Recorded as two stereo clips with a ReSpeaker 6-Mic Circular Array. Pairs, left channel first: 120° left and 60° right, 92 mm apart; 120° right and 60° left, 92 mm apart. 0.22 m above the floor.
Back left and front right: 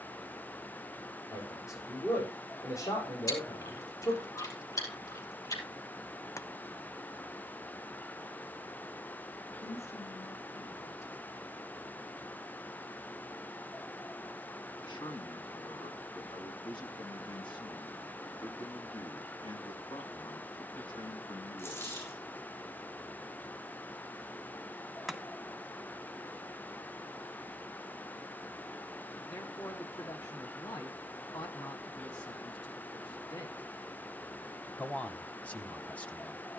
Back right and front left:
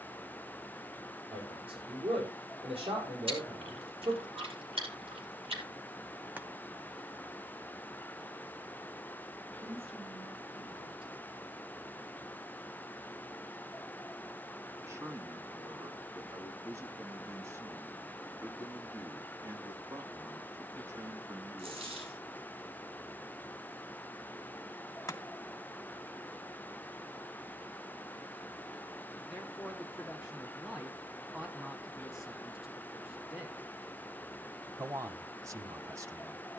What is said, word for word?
So he would. And the shop window took it. Sherman, however, that I would visit them again soon, bid them adieu, and with Buckner took the train for New York. Therefore, the production of light ought not to be a sentence to the first day. Go on, Seymour Questrine.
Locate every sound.
1.3 s a man speaking: 65° left, 7 m
3.3 s chewing: 65° left, 4.5 m
6.4 s chopping: 115° left, 0.6 m
9.6 s a woman speaking: 65° left, 6 m
14.8 s a man speaking: 110° left, 1.9 m
21.6 s a dropped coin: 55° left, 8 m
25.1 s chopping: 150° right, 1.6 m
29.3 s a man speaking: 140° left, 1.4 m
34.8 s a man speaking: 55° left, 1.1 m